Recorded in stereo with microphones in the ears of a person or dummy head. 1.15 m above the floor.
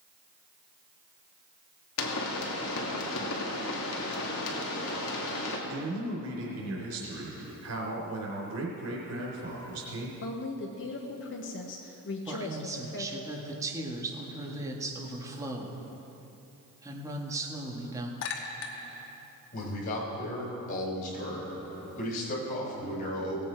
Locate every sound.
2.0 s a pop: 75° left (ahead or behind), 2 m
5.7 s a man speaking: 90° right, 3.5 m
10.2 s a woman speaking: 55° left (ahead or behind), 1.0 m
12.3 s a woman speaking: 20° right (ahead or behind), 1.5 m
18.2 s a clink: 70° left (ahead or behind), 1.1 m
19.5 s a man speaking: 50° left (ahead or behind), 4 m